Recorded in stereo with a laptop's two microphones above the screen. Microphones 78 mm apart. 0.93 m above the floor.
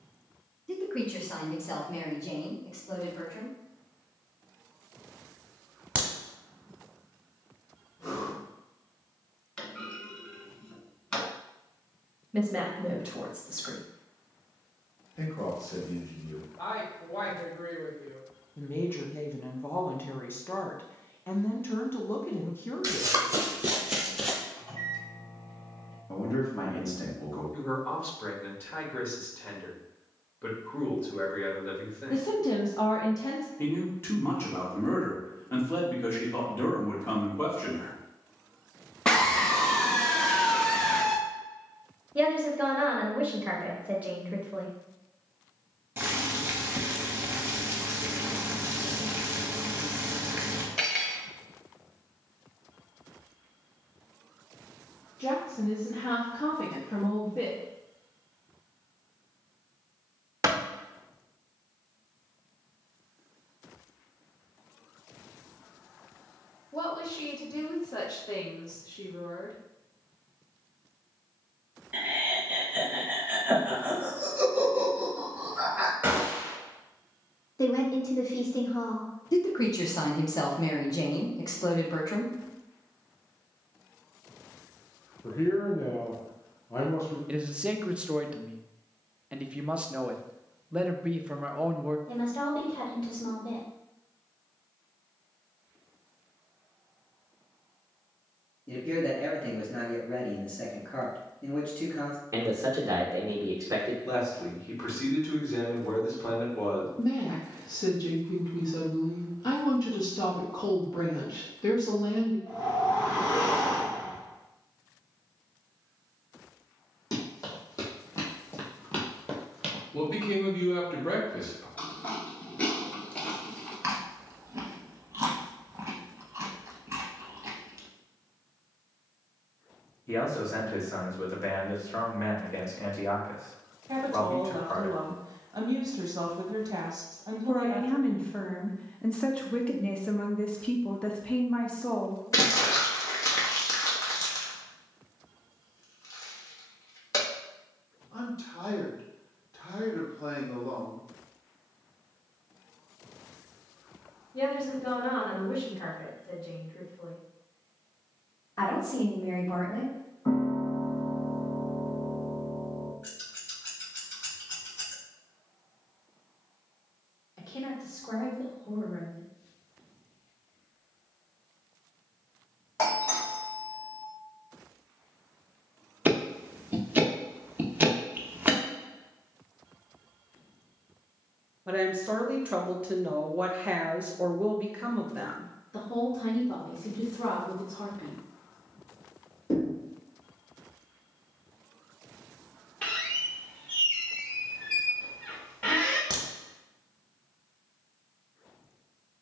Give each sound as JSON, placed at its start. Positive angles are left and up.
{"t": 0.7, "sound": "a woman speaking", "side_deg": 5, "distance_m": 1.4}
{"t": 6.0, "sound": "a crack", "side_deg": -20, "distance_m": 1.1}
{"t": 8.0, "sound": "breathing", "side_deg": 45, "distance_m": 1.7}
{"t": 9.6, "sound": "a clunk", "side_deg": 20, "distance_m": 1.8}
{"t": 12.3, "sound": "a woman speaking", "side_deg": -15, "distance_m": 0.8}
{"t": 15.2, "sound": "a man speaking", "side_deg": 45, "distance_m": 1.0}
{"t": 16.6, "sound": "a woman speaking", "side_deg": 45, "distance_m": 0.9}
{"t": 18.6, "sound": "a woman speaking", "side_deg": 30, "distance_m": 0.6}
{"t": 22.8, "sound": "running footsteps", "side_deg": -45, "distance_m": 1.3}
{"t": 24.6, "sound": "a microwave", "side_deg": 65, "distance_m": 1.4}
{"t": 26.1, "sound": "a man speaking", "side_deg": 50, "distance_m": 1.7}
{"t": 27.5, "sound": "a man speaking", "side_deg": 25, "distance_m": 1.5}
{"t": 32.1, "sound": "a woman speaking", "side_deg": 55, "distance_m": 0.5}
{"t": 33.6, "sound": "a man speaking", "side_deg": 30, "distance_m": 1.3}
{"t": 39.0, "sound": "a scream", "side_deg": 10, "distance_m": 0.7}
{"t": 42.1, "sound": "a woman speaking", "side_deg": -20, "distance_m": 0.9}
{"t": 46.0, "sound": "boiling", "side_deg": -30, "distance_m": 0.5}
{"t": 50.8, "sound": "cutlery clinking", "side_deg": 5, "distance_m": 0.6}
{"t": 55.2, "sound": "a woman speaking", "side_deg": 40, "distance_m": 1.0}
{"t": 60.4, "sound": "a clap", "side_deg": -40, "distance_m": 0.8}
{"t": 66.7, "sound": "a woman speaking", "side_deg": 55, "distance_m": 0.9}
{"t": 71.9, "sound": "laughter", "side_deg": -20, "distance_m": 0.7}
{"t": 76.0, "sound": "a gunshot", "side_deg": -25, "distance_m": 0.8}
{"t": 77.6, "sound": "a woman speaking", "side_deg": 45, "distance_m": 0.9}
{"t": 79.3, "sound": "a woman speaking", "side_deg": 55, "distance_m": 0.7}
{"t": 85.2, "sound": "a man speaking", "side_deg": 35, "distance_m": 0.6}
{"t": 87.3, "sound": "a man speaking", "side_deg": -15, "distance_m": 0.5}
{"t": 92.1, "sound": "a woman speaking", "side_deg": 80, "distance_m": 1.7}
{"t": 98.7, "sound": "a man speaking", "side_deg": 20, "distance_m": 1.9}
{"t": 102.3, "sound": "a man speaking", "side_deg": -40, "distance_m": 0.7}
{"t": 104.0, "sound": "a man speaking", "side_deg": 40, "distance_m": 1.6}
{"t": 107.0, "sound": "a woman speaking", "side_deg": 60, "distance_m": 1.2}
{"t": 112.5, "sound": "a whoosh", "side_deg": 60, "distance_m": 1.3}
{"t": 117.1, "sound": "running footsteps", "side_deg": 55, "distance_m": 1.6}
{"t": 119.9, "sound": "a man speaking", "side_deg": 60, "distance_m": 2.0}
{"t": 121.8, "sound": "footsteps", "side_deg": 20, "distance_m": 0.9}
{"t": 123.8, "sound": "chewing", "side_deg": -35, "distance_m": 0.6}
{"t": 130.1, "sound": "a man speaking", "side_deg": 40, "distance_m": 1.4}
{"t": 133.9, "sound": "a woman speaking", "side_deg": -55, "distance_m": 0.9}
{"t": 137.5, "sound": "a woman speaking", "side_deg": 15, "distance_m": 0.6}
{"t": 142.3, "sound": "crumpling", "side_deg": 45, "distance_m": 0.9}
{"t": 148.1, "sound": "a man speaking", "side_deg": 50, "distance_m": 1.8}
{"t": 154.3, "sound": "a woman speaking", "side_deg": 65, "distance_m": 1.8}
{"t": 158.6, "sound": "a woman speaking", "side_deg": 50, "distance_m": 1.2}
{"t": 160.2, "sound": "a piano", "side_deg": 60, "distance_m": 1.7}
{"t": 163.0, "sound": "scissors", "side_deg": 30, "distance_m": 1.9}
{"t": 167.4, "sound": "a woman speaking", "side_deg": 50, "distance_m": 1.2}
{"t": 172.8, "sound": "a doorbell", "side_deg": 35, "distance_m": 1.1}
{"t": 176.1, "sound": "ticking", "side_deg": -25, "distance_m": 0.6}
{"t": 181.7, "sound": "a woman speaking", "side_deg": -20, "distance_m": 0.5}
{"t": 185.7, "sound": "a woman speaking", "side_deg": 65, "distance_m": 1.5}
{"t": 189.5, "sound": "a thud", "side_deg": 45, "distance_m": 1.1}
{"t": 192.8, "sound": "a squeak", "side_deg": 15, "distance_m": 1.1}
{"t": 196.1, "sound": "a crack", "side_deg": -60, "distance_m": 0.8}